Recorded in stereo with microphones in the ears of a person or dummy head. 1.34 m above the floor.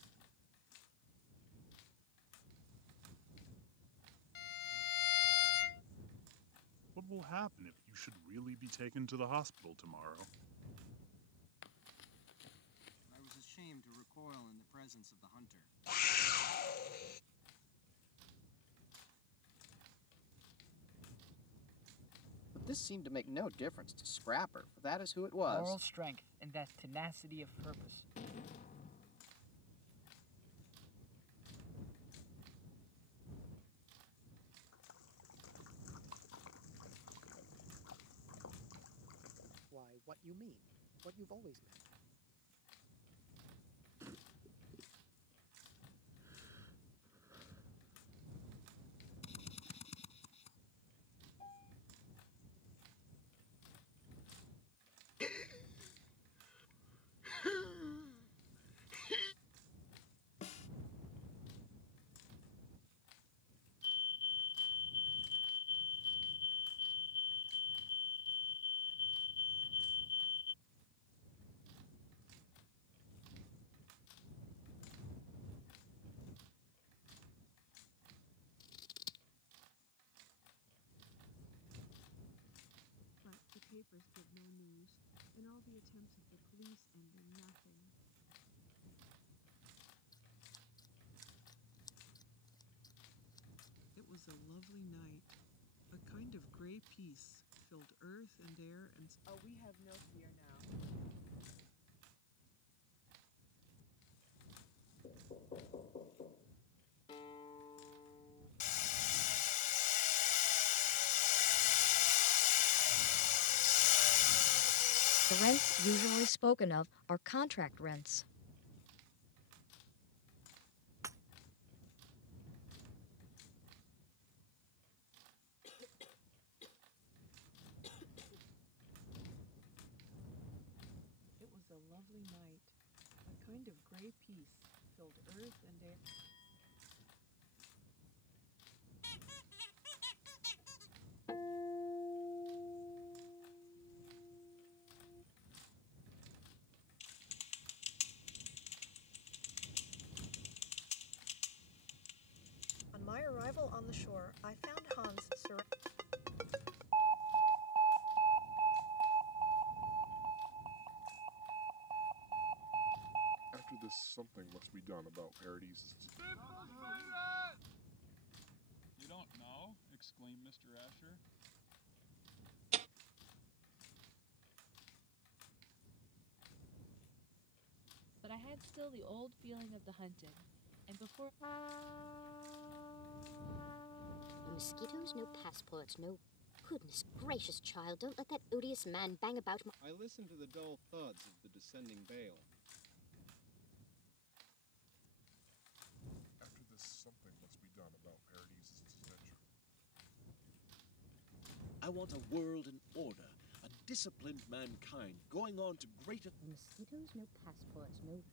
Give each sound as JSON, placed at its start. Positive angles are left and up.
{"t": 4.3, "sound": "a violin", "side_deg": 65}
{"t": 7.0, "sound": "a man speaking", "side_deg": -85}
{"t": 11.6, "sound": "running footsteps", "side_deg": 75}
{"t": 13.1, "sound": "a man speaking", "side_deg": 60}
{"t": 15.9, "sound": "a scream", "side_deg": 45}
{"t": 22.6, "sound": "a man speaking", "side_deg": 20}
{"t": 25.5, "sound": "a man speaking", "side_deg": -10}
{"t": 28.2, "sound": "an explosion", "side_deg": 50}
{"t": 34.7, "sound": "a splash", "side_deg": 85}
{"t": 39.7, "sound": "a man speaking", "side_deg": -45}
{"t": 44.0, "sound": "breathing", "side_deg": -15}
{"t": 49.2, "sound": "a drill", "side_deg": 35}
{"t": 51.4, "sound": "a piano", "side_deg": 35}
{"t": 55.2, "sound": "a gasp", "side_deg": 5}
{"t": 60.4, "sound": "a snare drum", "side_deg": 40}
{"t": 63.8, "sound": "a fire alarm", "side_deg": 25}
{"t": 78.6, "sound": "scissors", "side_deg": 30}
{"t": 83.2, "sound": "a woman speaking", "side_deg": 75}
{"t": 90.1, "sound": "scissors", "side_deg": 20}
{"t": 94.0, "sound": "a woman speaking", "side_deg": 90}
{"t": 99.3, "sound": "a woman speaking", "side_deg": 45}
{"t": 105.0, "sound": "knocking", "side_deg": 30}
{"t": 107.1, "sound": "a guitar", "side_deg": 30}
{"t": 108.6, "sound": "hammering", "side_deg": 45}
{"t": 115.3, "sound": "a woman speaking", "side_deg": 60}
{"t": 121.0, "sound": "breaking glass", "side_deg": -15}
{"t": 125.6, "sound": "a cough", "side_deg": 35}
{"t": 131.4, "sound": "a woman speaking", "side_deg": -10}
{"t": 136.1, "sound": "a clink", "side_deg": 30}
{"t": 139.0, "sound": "a squeak", "side_deg": 10}
{"t": 141.3, "sound": "a guitar", "side_deg": 25}
{"t": 147.0, "sound": "typing on a keyboard", "side_deg": 30}
{"t": 152.9, "sound": "a woman speaking", "side_deg": 50}
{"t": 154.6, "sound": "a ringtone", "side_deg": -10}
{"t": 156.9, "sound": "an alarm", "side_deg": -25}
{"t": 163.5, "sound": "a man speaking", "side_deg": -15}
{"t": 166.2, "sound": "a shout", "side_deg": -15}
{"t": 169.0, "sound": "a man speaking", "side_deg": 30}
{"t": 172.7, "sound": "tearing paper", "side_deg": -35}
{"t": 178.2, "sound": "a woman speaking", "side_deg": -25}
{"t": 181.4, "sound": "a trumpet", "side_deg": 25}
{"t": 184.4, "sound": "a woman speaking", "side_deg": 30}
{"t": 189.8, "sound": "a man speaking", "side_deg": -50}
{"t": 196.4, "sound": "a man speaking", "side_deg": 50}
{"t": 201.8, "sound": "a man speaking", "side_deg": 60}
{"t": 206.4, "sound": "a woman speaking", "side_deg": -20}